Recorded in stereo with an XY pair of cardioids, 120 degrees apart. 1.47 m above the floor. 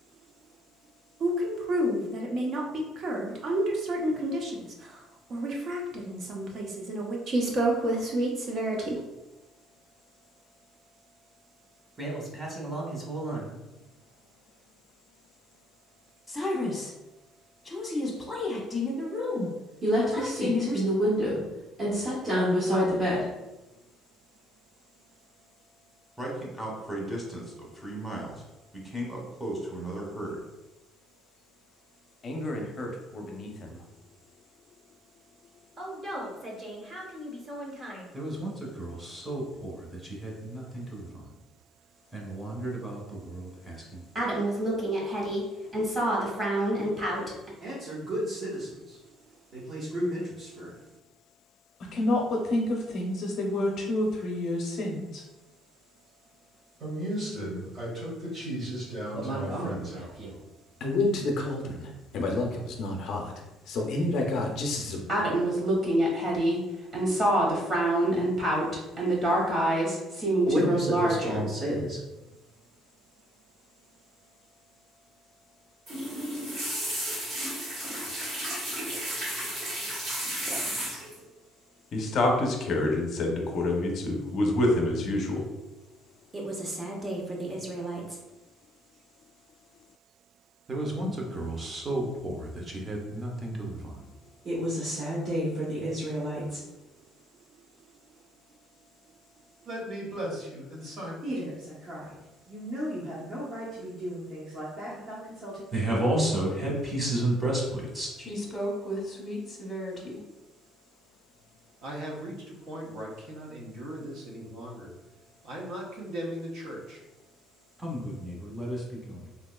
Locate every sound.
1.2 s a woman speaking: 50° right, 0.8 m
7.3 s a woman speaking: 55° right, 0.8 m
12.0 s a man speaking: 20° right, 1.2 m
16.3 s a woman speaking: straight ahead, 0.9 m
19.8 s a woman speaking: 40° right, 1.0 m
26.2 s a man speaking: straight ahead, 0.9 m
32.2 s a man speaking: 35° left, 0.7 m
35.8 s a woman speaking: 35° right, 1.0 m
38.1 s a man speaking: 10° right, 1.1 m
44.1 s a woman speaking: 30° right, 1.4 m
47.6 s a man speaking: 55° right, 1.3 m
51.8 s a woman speaking: 55° left, 0.6 m
56.8 s a man speaking: 40° right, 1.7 m
59.1 s a man speaking: 35° right, 1.5 m
60.8 s a man speaking: 60° left, 0.5 m
65.1 s a woman speaking: 35° right, 1.5 m
70.5 s a man speaking: 45° right, 1.0 m
75.9 s a running tap: 55° right, 1.6 m
81.9 s a man speaking: 50° left, 0.7 m
86.3 s a woman speaking: 20° right, 0.8 m
90.7 s a man speaking: 30° right, 0.7 m
94.5 s a woman speaking: 45° right, 1.3 m
99.7 s a man speaking: 55° right, 1.4 m
101.2 s a woman speaking: 45° right, 1.0 m
105.7 s a man speaking: 20° right, 1.3 m
108.2 s a woman speaking: 5° left, 0.9 m
111.8 s a man speaking: 70° right, 0.9 m
117.8 s a man speaking: 5° right, 1.0 m